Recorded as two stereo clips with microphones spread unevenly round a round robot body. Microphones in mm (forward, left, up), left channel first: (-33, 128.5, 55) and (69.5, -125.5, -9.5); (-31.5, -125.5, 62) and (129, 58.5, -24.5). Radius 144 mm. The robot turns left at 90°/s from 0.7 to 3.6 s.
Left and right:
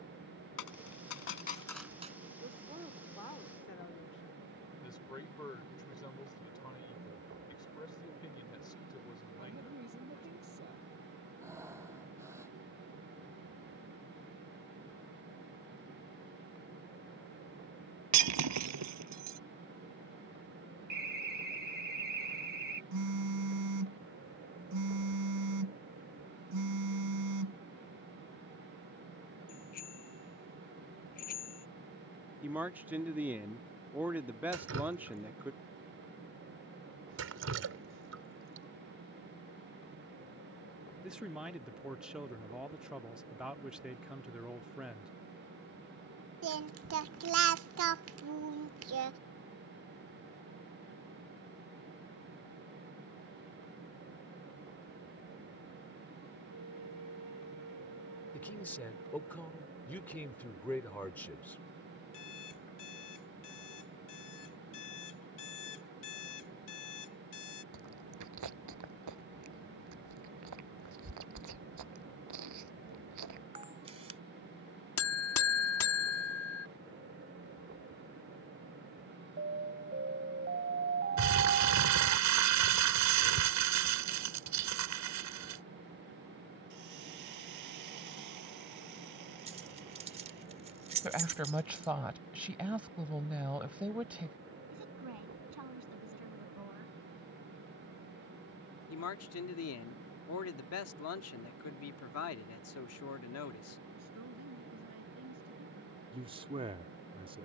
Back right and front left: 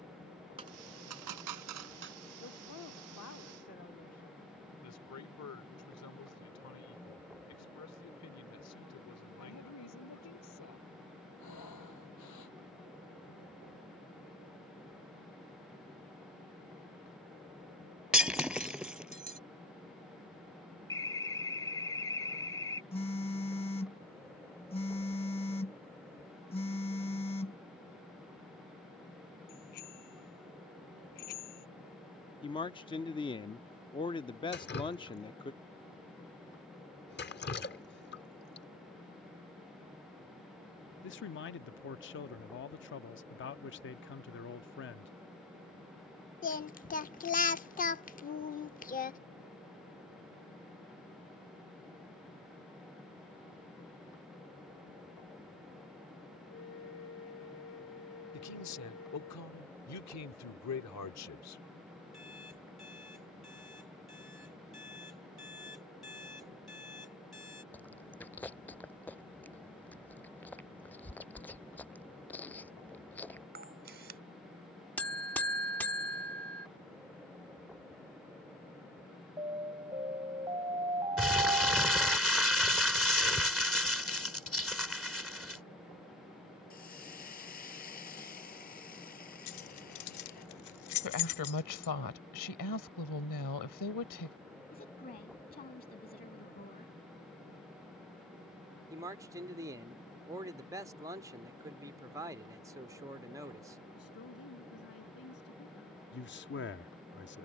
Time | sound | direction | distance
0.6 | a dropped coin | 125° left | ?
2.4 | a woman speaking | 90° right | ?
4.8 | a man speaking | 165° right | ?
9.3 | a woman speaking | 125° right | ?
11.4 | breathing | 150° right | ?
18.1 | breaking glass | 40° right | ?
20.9 | an alarm | 40° right | ?
22.9 | a phone buzzing | 65° right | ?
29.5 | a bicycle bell | 170° left | ?
32.4 | a man speaking | 40° right | ?
34.5 | dripping | 80° right | ?
41.0 | a man speaking | 120° right | ?
46.4 | singing | 65° right | ?
56.5 | a flute | 100° right | ?
58.3 | a man speaking | 155° right | ?
62.1 | an alarm clock | 135° left | ?
67.7 | chewing | 50° right | ?
73.5 | a camera shutter | straight ahead | ?
75.0 | a buzzer | 120° left | ?
79.4 | an alarm | 20° right | ?
81.2 | crumpling | 45° right | ?
86.7 | a hiss | 80° right | ?
89.5 | keys jangling | 125° right | ?
91.0 | a woman speaking | 150° right | ?
94.7 | a woman speaking | 75° right | ?
98.9 | a man speaking | 95° left | ?
104.0 | a woman speaking | 100° right | ?
106.1 | a man speaking | 90° right | ?